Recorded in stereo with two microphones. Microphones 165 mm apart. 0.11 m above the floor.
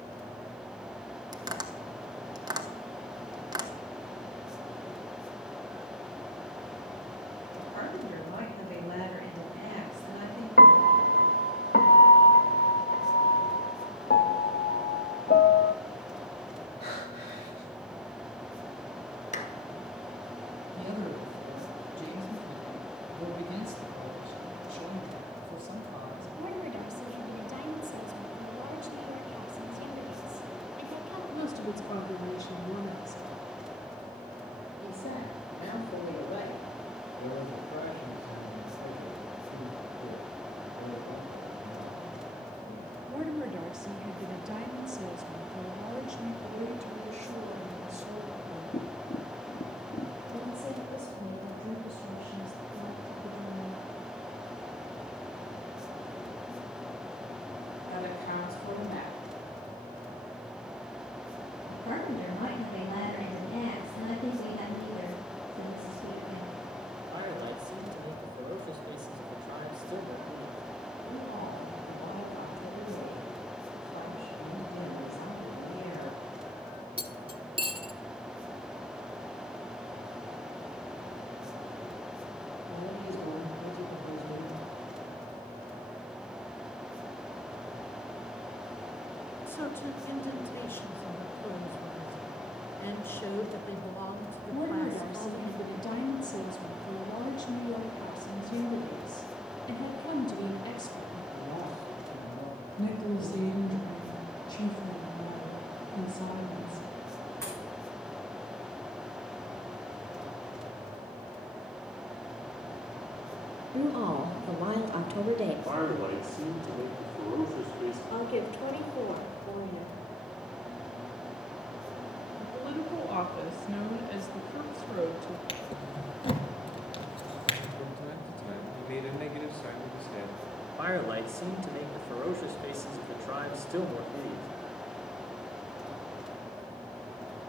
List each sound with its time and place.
1.3 s tapping: 25° right (ahead or behind), 1.1 m
7.5 s a woman speaking: 45° left (ahead or behind), 6.5 m
10.6 s a piano: 75° left (ahead or behind), 0.6 m
16.8 s breathing: 40° left (ahead or behind), 7.5 m
19.3 s a clap: 45° left (ahead or behind), 1.7 m
20.8 s a man speaking: 35° right (ahead or behind), 4 m
26.4 s a woman speaking: 50° right (ahead or behind), 2.5 m
31.3 s a woman speaking: 20° left (ahead or behind), 2 m
34.8 s a woman speaking: 40° left (ahead or behind), 4.5 m
37.2 s a man speaking: 60° left (ahead or behind), 7.5 m
43.1 s a woman speaking: 5° right (ahead or behind), 2 m
46.4 s a woman speaking: 40° right (ahead or behind), 1.7 m
48.7 s tapping: 50° left (ahead or behind), 0.9 m
50.3 s a woman speaking: 5° right (ahead or behind), 3 m
57.9 s a woman speaking: 65° left (ahead or behind), 6 m
61.7 s a woman speaking: 30° left (ahead or behind), 3.5 m
67.1 s a man speaking: 25° right (ahead or behind), 2.5 m
71.0 s a woman speaking: 40° left (ahead or behind), 6.5 m
77.0 s cutlery clinking: 35° right (ahead or behind), 1.1 m
82.7 s a man speaking: 40° left (ahead or behind), 5.5 m
89.5 s a man speaking: 15° left (ahead or behind), 1.3 m
94.5 s a woman speaking: 25° left (ahead or behind), 3 m
101.3 s a man speaking: 20° left (ahead or behind), 5 m
102.8 s a woman speaking: 25° left (ahead or behind), 3.5 m
107.4 s a pop: 15° left (ahead or behind), 3 m
113.7 s a woman speaking: 40° right (ahead or behind), 1.8 m
115.7 s a man speaking: 15° right (ahead or behind), 5 m
118.1 s a woman speaking: 40° left (ahead or behind), 1.5 m
122.4 s a woman speaking: 5° right (ahead or behind), 2 m
125.5 s a drawer: 30° left (ahead or behind), 1.2 m
127.8 s a man speaking: 10° left (ahead or behind), 2 m
130.8 s a man speaking: 15° right (ahead or behind), 1.5 m